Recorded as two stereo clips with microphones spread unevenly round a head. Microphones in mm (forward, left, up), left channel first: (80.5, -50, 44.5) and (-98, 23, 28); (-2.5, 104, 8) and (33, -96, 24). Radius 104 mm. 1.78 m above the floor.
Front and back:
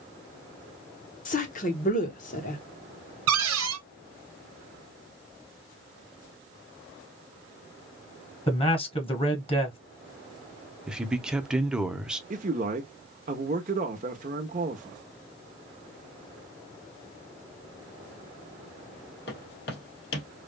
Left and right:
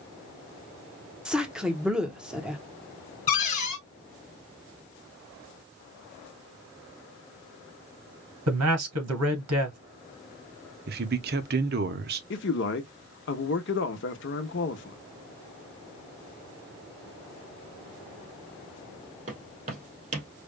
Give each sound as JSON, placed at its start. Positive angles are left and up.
{"t": 1.2, "sound": "a woman speaking", "azimuth_deg": 0, "distance_m": 0.9}
{"t": 3.3, "sound": "a cupboard door", "azimuth_deg": 155, "distance_m": 1.2}
{"t": 8.5, "sound": "a man speaking", "azimuth_deg": -85, "distance_m": 1.6}
{"t": 10.9, "sound": "a man speaking", "azimuth_deg": -115, "distance_m": 0.6}
{"t": 12.3, "sound": "a man speaking", "azimuth_deg": 110, "distance_m": 0.8}
{"t": 19.3, "sound": "footsteps", "azimuth_deg": -40, "distance_m": 3.0}